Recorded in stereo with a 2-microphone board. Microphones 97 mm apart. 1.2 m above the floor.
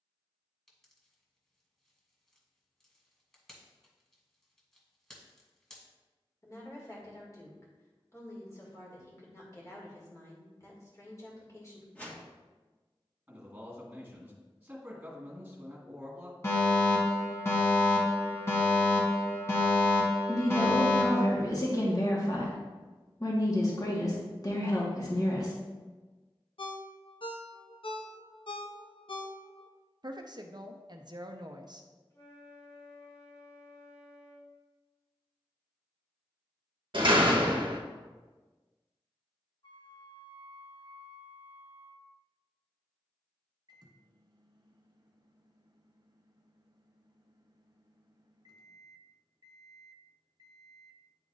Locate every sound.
0.7 s a pop: 5° left (ahead or behind), 1.7 m
6.4 s a woman speaking: 35° left (ahead or behind), 1.9 m
11.9 s a whoosh: 15° left (ahead or behind), 1.5 m
13.3 s a man speaking: 15° right (ahead or behind), 1.7 m
16.4 s a fire alarm: 25° left (ahead or behind), 1.6 m
20.3 s a woman speaking: 40° left (ahead or behind), 1.4 m
26.6 s a ringtone: 65° left (ahead or behind), 0.6 m
30.0 s a woman speaking: 45° right (ahead or behind), 0.6 m
32.1 s a flute: 35° left (ahead or behind), 1.4 m
36.9 s a door slam: 60° right (ahead or behind), 0.9 m
39.6 s a flute: 55° left (ahead or behind), 0.7 m
43.7 s a microwave: 45° right (ahead or behind), 0.6 m